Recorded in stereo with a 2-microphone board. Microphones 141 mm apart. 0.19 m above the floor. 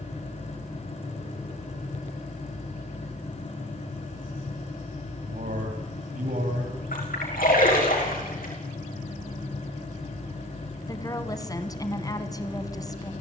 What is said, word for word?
Or you are. The girl listened in an attitude of despair.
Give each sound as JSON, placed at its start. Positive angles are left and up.
{"t": 5.3, "sound": "a man speaking", "side_deg": -70, "distance_m": 5.5}
{"t": 6.9, "sound": "a splash", "side_deg": 85, "distance_m": 6.0}
{"t": 10.9, "sound": "a woman speaking", "side_deg": 25, "distance_m": 1.9}